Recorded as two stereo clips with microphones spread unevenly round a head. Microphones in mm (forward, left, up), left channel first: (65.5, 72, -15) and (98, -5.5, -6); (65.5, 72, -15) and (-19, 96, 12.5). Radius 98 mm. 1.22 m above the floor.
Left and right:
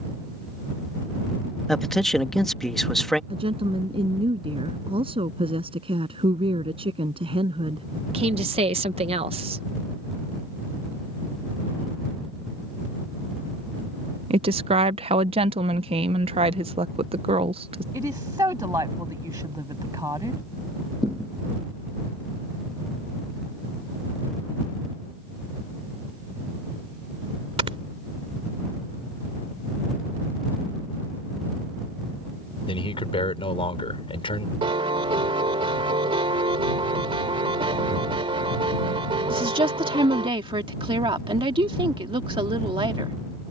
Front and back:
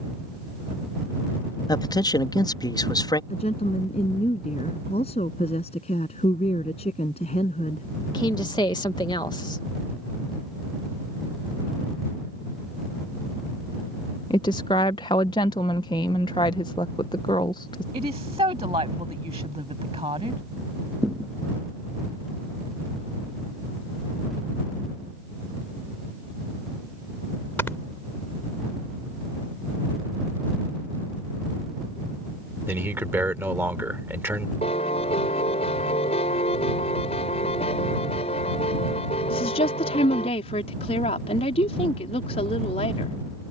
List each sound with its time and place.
1.7 s a man speaking: 25° left
3.3 s a woman speaking: 60° right
8.1 s a woman speaking: 75° right
14.3 s a woman speaking: 65° right
17.9 s a woman speaking: 140° right
21.0 s a thud: 120° right
27.6 s snoring: 95° right
32.7 s a man speaking: 100° left
34.6 s a piano: 55° right
39.3 s a woman speaking: 50° right